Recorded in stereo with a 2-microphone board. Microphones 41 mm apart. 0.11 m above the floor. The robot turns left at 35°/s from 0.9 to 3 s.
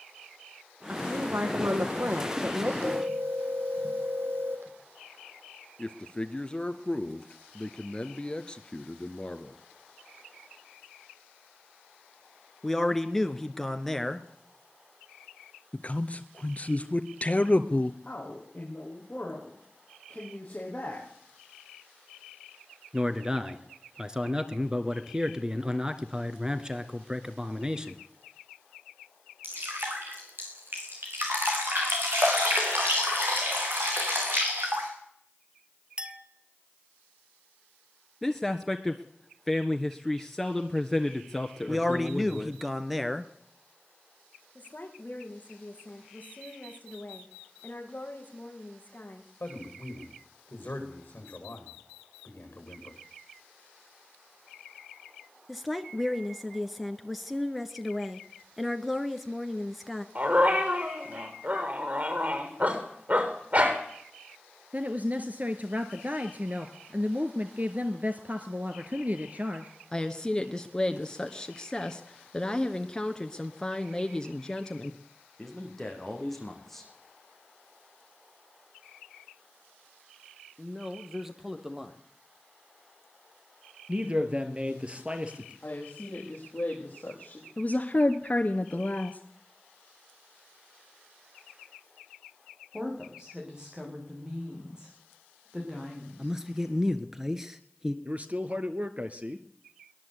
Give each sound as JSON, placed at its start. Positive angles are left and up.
{"t": 0.9, "sound": "a woman speaking", "azimuth_deg": -55, "distance_m": 4.0}
{"t": 2.8, "sound": "a phone ringing", "side_deg": -60, "distance_m": 3.5}
{"t": 5.8, "sound": "a man speaking", "side_deg": 25, "distance_m": 1.6}
{"t": 12.6, "sound": "a man speaking", "side_deg": 5, "distance_m": 1.5}
{"t": 15.7, "sound": "a man speaking", "side_deg": 35, "distance_m": 1.5}
{"t": 18.1, "sound": "a man speaking", "side_deg": 25, "distance_m": 6.0}
{"t": 22.9, "sound": "a man speaking", "side_deg": -15, "distance_m": 1.7}
{"t": 29.4, "sound": "dripping", "side_deg": -60, "distance_m": 6.0}
{"t": 36.0, "sound": "a clink", "side_deg": -25, "distance_m": 1.6}
{"t": 38.2, "sound": "a man speaking", "side_deg": 0, "distance_m": 1.4}
{"t": 41.7, "sound": "a man speaking", "side_deg": 0, "distance_m": 1.4}
{"t": 44.5, "sound": "a woman speaking", "side_deg": 40, "distance_m": 5.5}
{"t": 49.4, "sound": "a man speaking", "side_deg": 50, "distance_m": 9.0}
{"t": 55.5, "sound": "a woman speaking", "side_deg": 0, "distance_m": 1.5}
{"t": 60.1, "sound": "a dog barking", "side_deg": -40, "distance_m": 7.0}
{"t": 64.7, "sound": "a woman speaking", "side_deg": -40, "distance_m": 1.4}
{"t": 69.9, "sound": "a woman speaking", "side_deg": 15, "distance_m": 1.3}
{"t": 75.4, "sound": "a man speaking", "side_deg": 5, "distance_m": 5.0}
{"t": 80.6, "sound": "a man speaking", "side_deg": -10, "distance_m": 2.5}
{"t": 83.9, "sound": "a man speaking", "side_deg": -25, "distance_m": 2.5}
{"t": 85.6, "sound": "a woman speaking", "side_deg": 45, "distance_m": 6.5}
{"t": 87.6, "sound": "a woman speaking", "side_deg": 35, "distance_m": 1.4}
{"t": 92.7, "sound": "a woman speaking", "side_deg": -20, "distance_m": 8.5}
{"t": 96.2, "sound": "a man speaking", "side_deg": -10, "distance_m": 1.9}
{"t": 98.0, "sound": "a man speaking", "side_deg": -35, "distance_m": 1.6}